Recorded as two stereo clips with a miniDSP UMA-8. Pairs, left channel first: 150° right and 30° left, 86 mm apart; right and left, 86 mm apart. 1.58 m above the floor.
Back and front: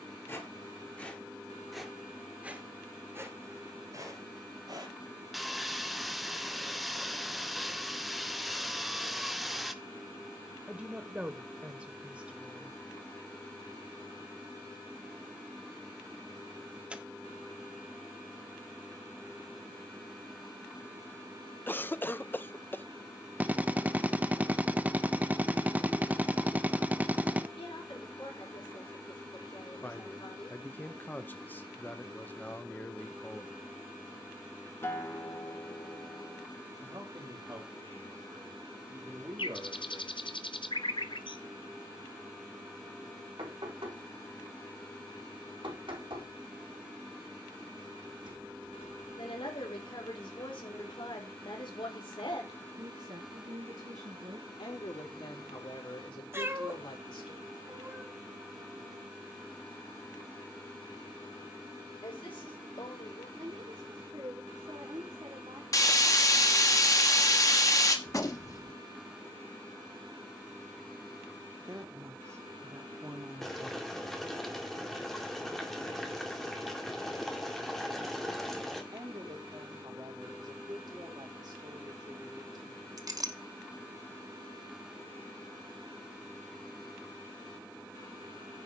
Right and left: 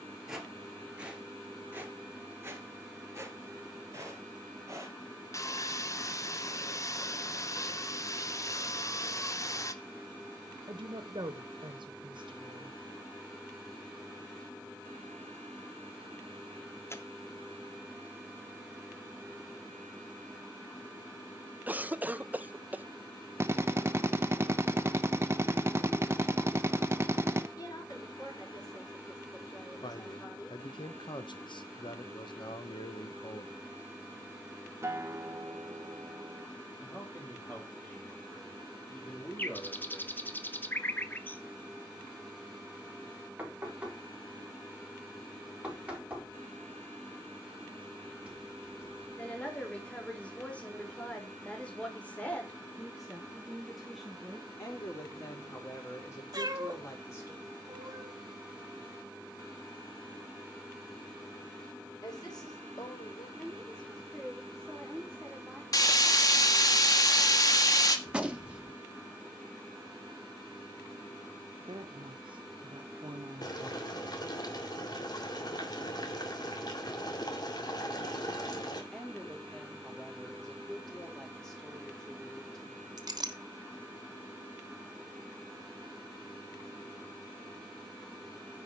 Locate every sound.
0.3 s footsteps: 170° left, 1.9 m; by 5.0 s 40° left, 2.5 m
5.3 s sawing: 60° right, 0.8 m
10.7 s a woman speaking: 105° left, 1.1 m
16.9 s tearing paper: 45° right, 0.8 m
21.7 s a cough: 150° left, 0.6 m
23.4 s a drill: 80° left, 0.7 m
27.6 s a woman speaking: 130° right, 5.5 m
29.8 s a man speaking: 85° right, 1.1 m
34.8 s a guitar: 150° left, 1.2 m
36.8 s a man speaking: 20° right, 3 m
39.4 s a bird: 160° right, 0.8 m
43.4 s knocking: 15° left, 3.5 m
49.2 s a woman speaking: 165° right, 3.5 m
52.8 s a woman speaking: straight ahead, 2.0 m
54.6 s a woman speaking: 145° right, 5 m
56.3 s a cat meowing: 80° left, 1.5 m
62.0 s a woman speaking: 130° right, 6 m
63.4 s a woman speaking: 5° right, 1.5 m
65.7 s frying: 115° right, 1.3 m
68.1 s a gunshot: 165° left, 1.2 m
71.6 s a woman speaking: 85° left, 0.9 m
73.4 s boiling: 65° right, 2.0 m
78.9 s a woman speaking: 10° right, 4 m
83.0 s a clink: 60° left, 1.1 m